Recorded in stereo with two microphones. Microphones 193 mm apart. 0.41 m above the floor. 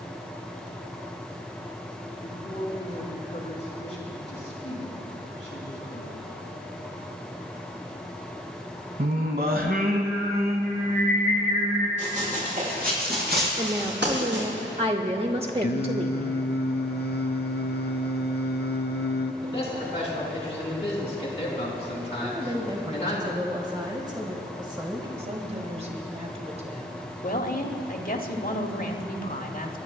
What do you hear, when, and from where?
2.2 s a woman speaking: 35° left (ahead or behind), 4.5 m
9.0 s singing: 50° right (ahead or behind), 1.6 m
12.0 s running footsteps: 35° right (ahead or behind), 6.5 m; by 14.5 s 70° right (ahead or behind), 5 m
13.6 s a woman speaking: 30° right (ahead or behind), 1.0 m
15.6 s singing: 60° left (ahead or behind), 0.6 m
19.4 s a man speaking: 35° left (ahead or behind), 4.5 m
22.2 s a woman speaking: 20° right (ahead or behind), 2 m
25.2 s a woman speaking: 35° right (ahead or behind), 1.8 m
27.2 s a woman speaking: 50° left (ahead or behind), 1.3 m